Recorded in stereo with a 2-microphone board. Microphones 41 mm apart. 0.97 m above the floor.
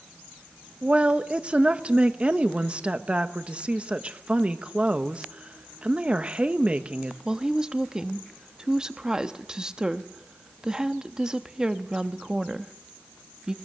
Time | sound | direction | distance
0.8 | a woman speaking | 30° right (ahead or behind) | 1.2 m
7.2 | a woman speaking | 15° right (ahead or behind) | 1.1 m